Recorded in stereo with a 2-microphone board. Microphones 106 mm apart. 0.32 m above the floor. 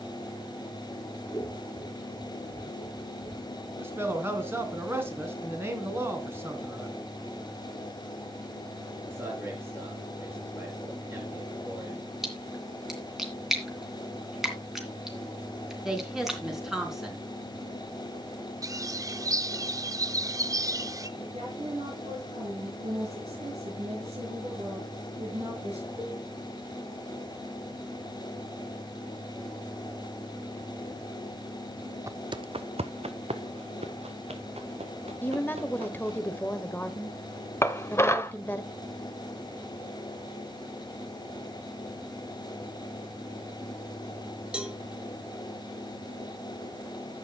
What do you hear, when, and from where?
1.3 s scissors: 15° left (ahead or behind), 2 m
3.8 s a man speaking: 20° right (ahead or behind), 2.5 m
9.1 s a man speaking: 25° right (ahead or behind), 4 m
12.2 s a splash: 5° right (ahead or behind), 2.5 m
15.8 s a woman speaking: 5° right (ahead or behind), 3.5 m
18.6 s a bird: 30° right (ahead or behind), 0.6 m
21.2 s a woman speaking: 75° right (ahead or behind), 4.5 m
26.0 s a cowbell: 20° right (ahead or behind), 3.5 m
32.1 s footsteps: 30° right (ahead or behind), 0.5 m; by 36.2 s 70° right (ahead or behind), 3.5 m
35.2 s a woman speaking: 20° left (ahead or behind), 0.9 m
37.6 s dishes clattering: 25° left (ahead or behind), 0.8 m
44.5 s a cowbell: 10° right (ahead or behind), 1.2 m